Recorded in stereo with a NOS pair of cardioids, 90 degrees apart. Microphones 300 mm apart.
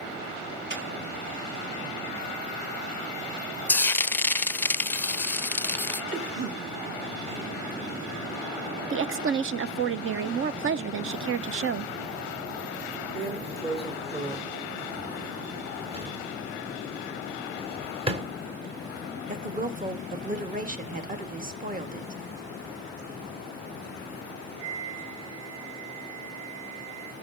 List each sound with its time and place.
0.7 s a squeak: 40° right, 1.9 m
3.7 s frying: 5° left, 0.6 m
6.1 s a cough: 50° right, 6 m
8.9 s a woman speaking: 45° right, 0.7 m
13.2 s a drawer: 20° right, 2 m
19.3 s a woman speaking: 25° right, 2 m
24.6 s a flute: 15° right, 4.5 m